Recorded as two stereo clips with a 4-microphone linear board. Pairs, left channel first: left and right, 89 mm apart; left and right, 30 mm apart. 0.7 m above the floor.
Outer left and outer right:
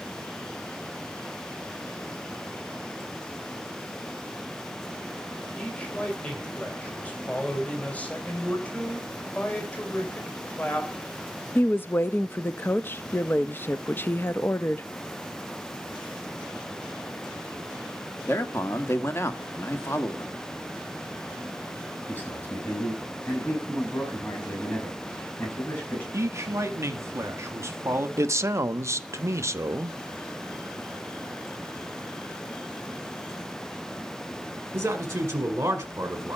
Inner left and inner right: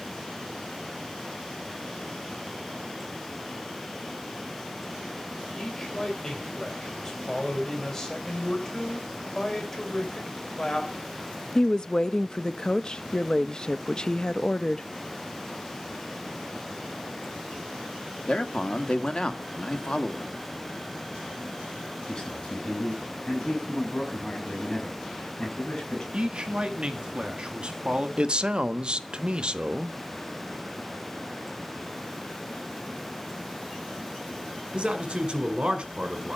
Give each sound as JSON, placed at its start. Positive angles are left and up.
{"t": 5.6, "sound": "a man speaking", "side_deg": 15, "distance_m": 3.5}
{"t": 11.6, "sound": "a woman speaking", "side_deg": 25, "distance_m": 0.5}
{"t": 18.3, "sound": "a man speaking", "side_deg": 30, "distance_m": 1.4}
{"t": 22.1, "sound": "a man speaking", "side_deg": 20, "distance_m": 8.0}
{"t": 26.1, "sound": "a man speaking", "side_deg": -30, "distance_m": 1.5}
{"t": 28.2, "sound": "a man speaking", "side_deg": -30, "distance_m": 1.0}
{"t": 34.7, "sound": "a man speaking", "side_deg": -30, "distance_m": 2.0}